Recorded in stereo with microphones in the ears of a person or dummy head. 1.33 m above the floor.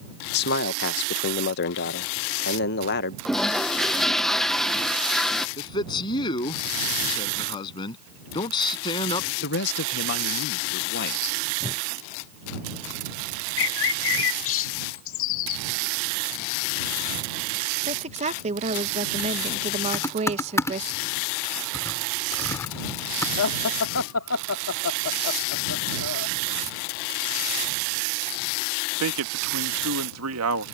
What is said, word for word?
A smile passed between the mother and daughter, and then the latter... If it's you, said her husband, don't stand up. The rest of him underneath was white. That's exactly what I was recommending to the Marquis, Sir Brisk. Bake it between two and three hours.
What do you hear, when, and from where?
0.3 s a man speaking: 55° left (ahead or behind)
3.2 s a toilet flushing: centre (ahead or behind)
5.6 s a man speaking: 25° left (ahead or behind)
9.4 s a man speaking: 55° left (ahead or behind)
11.6 s a whoosh: 20° right (ahead or behind)
13.6 s a bird: 70° left (ahead or behind)
17.9 s a woman speaking: 40° right (ahead or behind)
19.9 s typing on a keyboard: 20° left (ahead or behind)
23.4 s laughter: 70° left (ahead or behind)
29.0 s a man speaking: 85° right